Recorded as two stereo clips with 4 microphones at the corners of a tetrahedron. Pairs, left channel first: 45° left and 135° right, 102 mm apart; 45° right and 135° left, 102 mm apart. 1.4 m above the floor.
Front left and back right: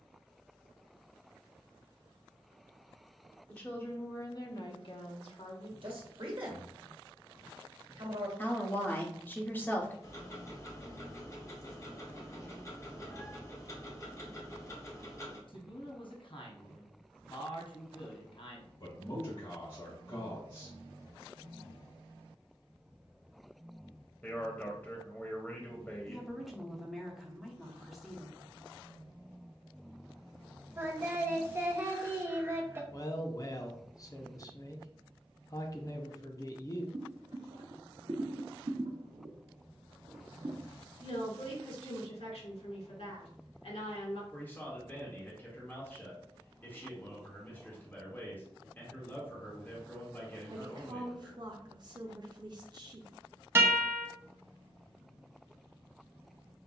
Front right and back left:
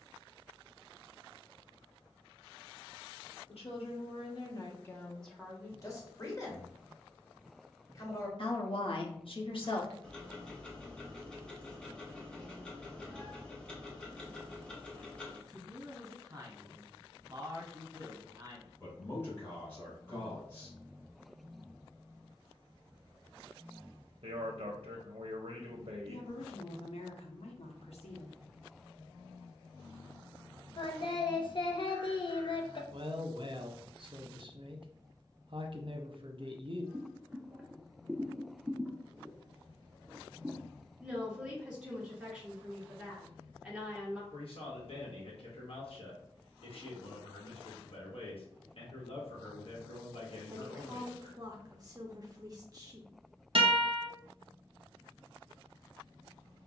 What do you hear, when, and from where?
3.5 s a woman speaking: 30° right, 1.1 m; by 5.7 s 55° left, 0.9 m
5.8 s a man speaking: 100° right, 1.3 m
8.4 s a woman speaking: 25° right, 0.8 m
10.0 s ticking: 30° left, 0.9 m
15.5 s a man speaking: 80° left, 0.7 m
18.8 s a man speaking: 20° left, 1.9 m
24.2 s a man speaking: 120° left, 0.5 m
26.1 s a woman speaking: 45° right, 0.8 m
30.8 s singing: 70° right, 0.6 m
32.9 s a man speaking: 100° left, 0.6 m
36.9 s boiling: 145° right, 0.5 m
41.0 s a woman speaking: 50° left, 1.7 m
44.3 s a man speaking: 25° right, 1.1 m
50.5 s a woman speaking: 175° right, 0.5 m
53.5 s a guitar: 165° left, 0.8 m